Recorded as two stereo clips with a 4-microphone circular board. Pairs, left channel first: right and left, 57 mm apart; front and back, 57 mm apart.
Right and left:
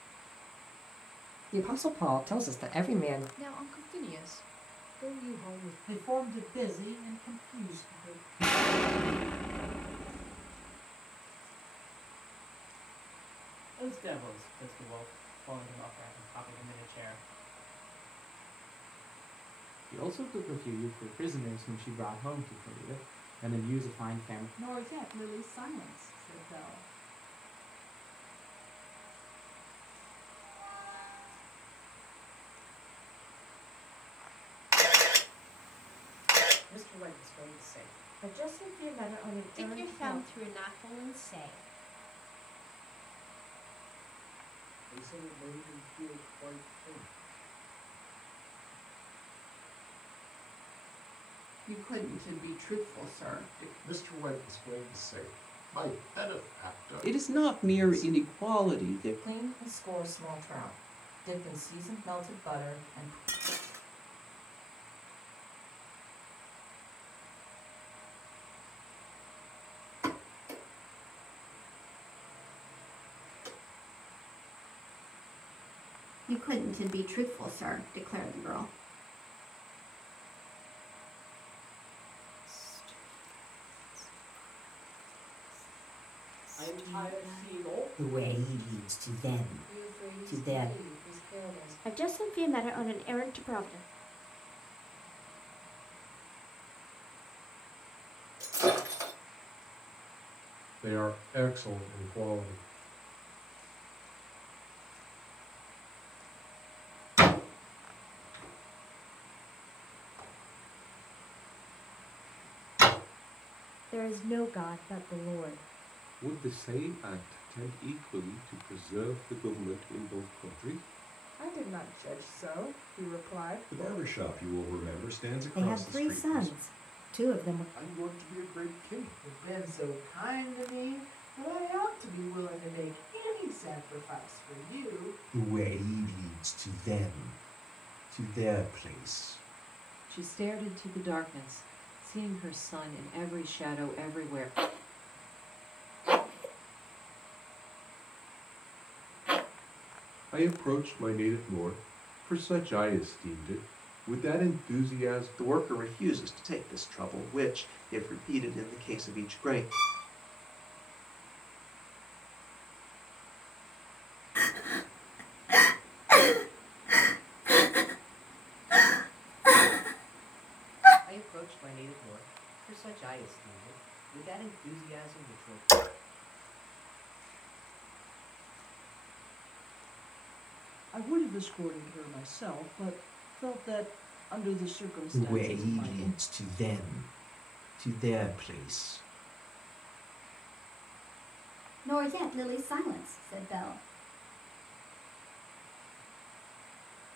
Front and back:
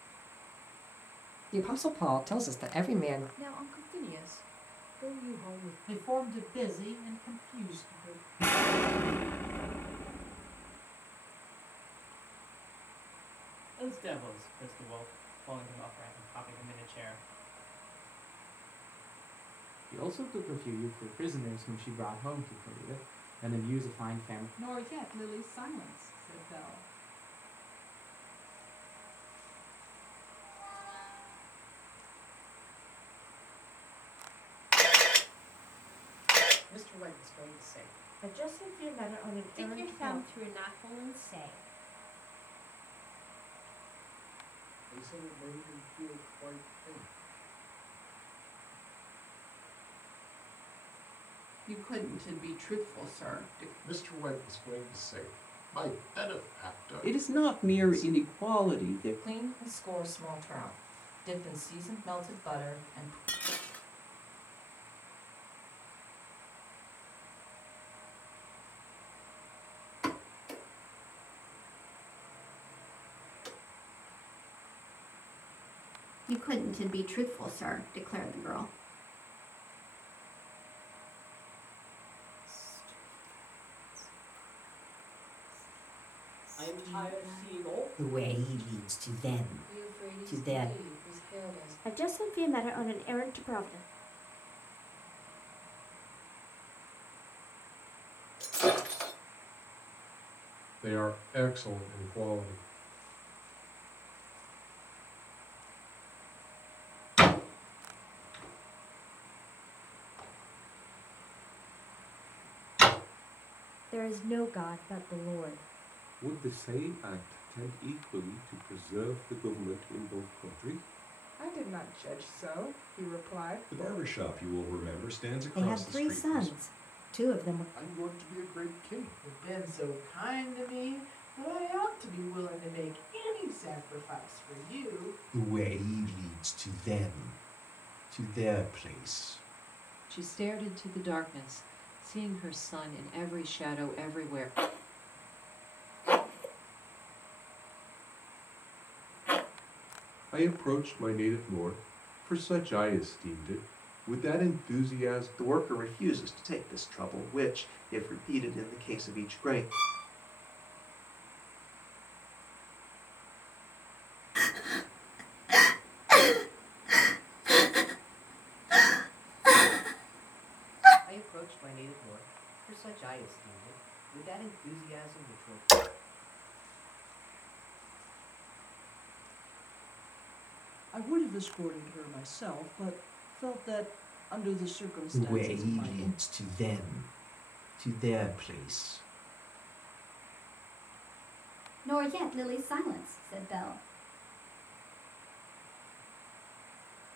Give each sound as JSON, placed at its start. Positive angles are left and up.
{"t": 1.5, "sound": "a man speaking", "azimuth_deg": 80, "distance_m": 1.0}
{"t": 3.4, "sound": "a woman speaking", "azimuth_deg": -170, "distance_m": 0.8}
{"t": 5.9, "sound": "a man speaking", "azimuth_deg": 70, "distance_m": 3.0}
{"t": 8.4, "sound": "an explosion", "azimuth_deg": -20, "distance_m": 0.6}
{"t": 13.8, "sound": "a man speaking", "azimuth_deg": 90, "distance_m": 3.0}
{"t": 19.9, "sound": "a man speaking", "azimuth_deg": 135, "distance_m": 0.9}
{"t": 24.6, "sound": "a woman speaking", "azimuth_deg": 65, "distance_m": 3.0}
{"t": 30.4, "sound": "a squeak", "azimuth_deg": 60, "distance_m": 0.9}
{"t": 34.7, "sound": "a camera shutter", "azimuth_deg": 70, "distance_m": 1.2}
{"t": 36.7, "sound": "a man speaking", "azimuth_deg": 70, "distance_m": 3.0}
{"t": 38.2, "sound": "a woman speaking", "azimuth_deg": 55, "distance_m": 2.5}
{"t": 39.5, "sound": "a woman speaking", "azimuth_deg": -165, "distance_m": 1.1}
{"t": 44.9, "sound": "a man speaking", "azimuth_deg": 70, "distance_m": 2.5}
{"t": 51.7, "sound": "a woman speaking", "azimuth_deg": 85, "distance_m": 3.0}
{"t": 53.8, "sound": "a man speaking", "azimuth_deg": 60, "distance_m": 3.0}
{"t": 57.0, "sound": "a woman speaking", "azimuth_deg": -5, "distance_m": 0.7}
{"t": 59.2, "sound": "a woman speaking", "azimuth_deg": 85, "distance_m": 2.5}
{"t": 63.3, "sound": "dishes clattering", "azimuth_deg": 55, "distance_m": 0.7}
{"t": 70.0, "sound": "a pop", "azimuth_deg": 85, "distance_m": 1.4}
{"t": 76.3, "sound": "a woman speaking", "azimuth_deg": 50, "distance_m": 2.0}
{"t": 82.5, "sound": "whispering", "azimuth_deg": 180, "distance_m": 0.8}
{"t": 86.6, "sound": "a man speaking", "azimuth_deg": 90, "distance_m": 2.5}
{"t": 88.0, "sound": "a man speaking", "azimuth_deg": 85, "distance_m": 1.7}
{"t": 89.7, "sound": "a woman speaking", "azimuth_deg": 105, "distance_m": 2.5}
{"t": 91.8, "sound": "a woman speaking", "azimuth_deg": -30, "distance_m": 0.7}
{"t": 98.4, "sound": "breaking glass", "azimuth_deg": 75, "distance_m": 2.0}
{"t": 100.8, "sound": "a man speaking", "azimuth_deg": 80, "distance_m": 2.5}
{"t": 107.2, "sound": "a door slam", "azimuth_deg": 75, "distance_m": 3.0}
{"t": 113.9, "sound": "a woman speaking", "azimuth_deg": -45, "distance_m": 0.6}
{"t": 116.2, "sound": "a man speaking", "azimuth_deg": 150, "distance_m": 0.9}
{"t": 121.4, "sound": "a woman speaking", "azimuth_deg": 115, "distance_m": 1.4}
{"t": 123.7, "sound": "a man speaking", "azimuth_deg": 100, "distance_m": 1.7}
{"t": 125.5, "sound": "a woman speaking", "azimuth_deg": 55, "distance_m": 0.7}
{"t": 127.7, "sound": "a man speaking", "azimuth_deg": 55, "distance_m": 1.3}
{"t": 129.2, "sound": "a woman speaking", "azimuth_deg": 65, "distance_m": 3.0}
{"t": 135.3, "sound": "a man speaking", "azimuth_deg": 90, "distance_m": 1.5}
{"t": 140.1, "sound": "a woman speaking", "azimuth_deg": 65, "distance_m": 1.1}
{"t": 144.6, "sound": "a zipper", "azimuth_deg": 30, "distance_m": 0.6}
{"t": 150.3, "sound": "a man speaking", "azimuth_deg": 60, "distance_m": 1.1}
{"t": 155.4, "sound": "a man speaking", "azimuth_deg": 30, "distance_m": 1.0}
{"t": 159.7, "sound": "a violin", "azimuth_deg": 170, "distance_m": 1.1}
{"t": 164.3, "sound": "crying", "azimuth_deg": -80, "distance_m": 0.8}
{"t": 171.1, "sound": "a man speaking", "azimuth_deg": 20, "distance_m": 1.4}
{"t": 175.7, "sound": "a splash", "azimuth_deg": -90, "distance_m": 0.6}
{"t": 180.9, "sound": "a woman speaking", "azimuth_deg": 90, "distance_m": 0.8}
{"t": 185.1, "sound": "a man speaking", "azimuth_deg": 140, "distance_m": 1.1}
{"t": 191.8, "sound": "a woman speaking", "azimuth_deg": 110, "distance_m": 1.5}